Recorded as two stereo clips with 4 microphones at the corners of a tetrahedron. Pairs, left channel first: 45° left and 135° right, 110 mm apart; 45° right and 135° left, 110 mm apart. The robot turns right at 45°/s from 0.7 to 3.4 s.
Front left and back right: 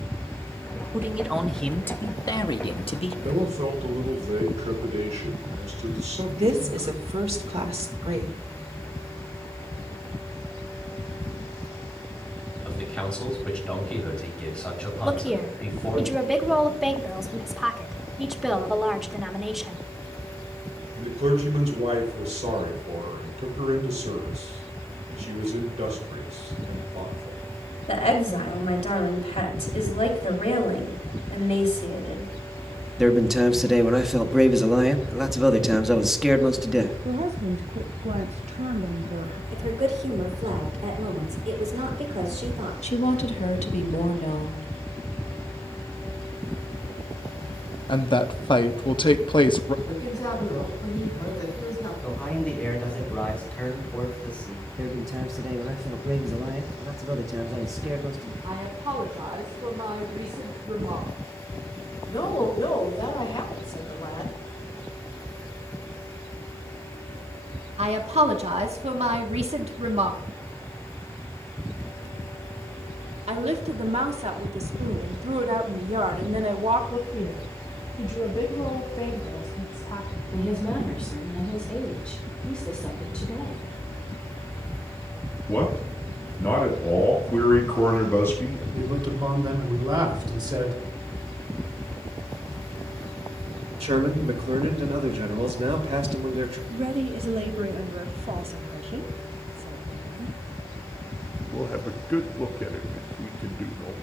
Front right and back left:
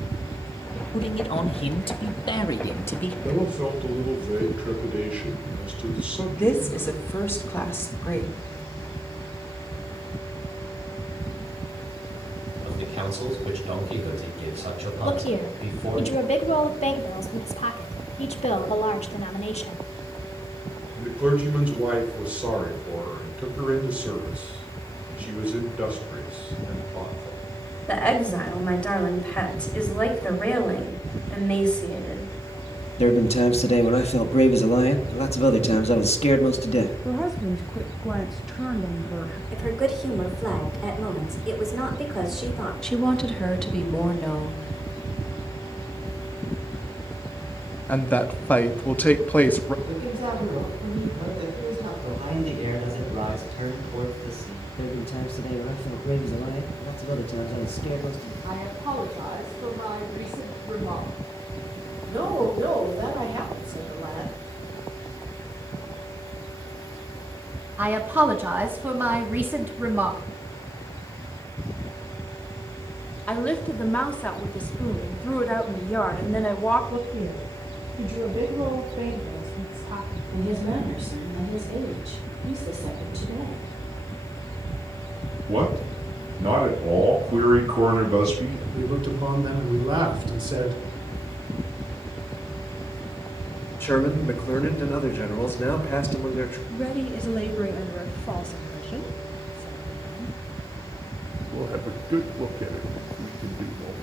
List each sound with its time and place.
0.9 s a man speaking: 70° right, 0.9 m; by 3.1 s 30° left, 0.9 m
3.2 s a man speaking: 155° right, 3.5 m; by 7.0 s 145° right, 3.5 m
6.4 s a woman speaking: 115° right, 2.0 m
12.7 s a man speaking: 125° left, 4 m
15.0 s a woman speaking: 50° right, 1.4 m
20.9 s a man speaking: 150° right, 3.5 m
27.9 s a woman speaking: 35° left, 3 m
33.0 s a man speaking: 50° right, 1.2 m
37.0 s a woman speaking: 135° right, 0.6 m
39.5 s a woman speaking: 140° right, 3.5 m
42.8 s a woman speaking: 40° left, 1.3 m
47.9 s a woman speaking: 25° left, 0.7 m
49.9 s a woman speaking: 100° left, 6.5 m
52.0 s a man speaking: 125° left, 4.5 m
54.8 s a man speaking: 75° right, 0.8 m
58.4 s a woman speaking: straight behind, 2 m
62.0 s a woman speaking: 90° left, 3.5 m
67.8 s a woman speaking: 155° right, 1.4 m
73.3 s a woman speaking: 120° right, 1.4 m
76.9 s a woman speaking: 95° left, 1.7 m
80.3 s a woman speaking: 125° left, 2.5 m
85.5 s a man speaking: 115° left, 2 m
88.7 s a man speaking: 175° left, 3.5 m
93.8 s a man speaking: 110° right, 2 m
96.7 s a woman speaking: 120° right, 1.0 m
101.5 s a man speaking: 110° left, 0.7 m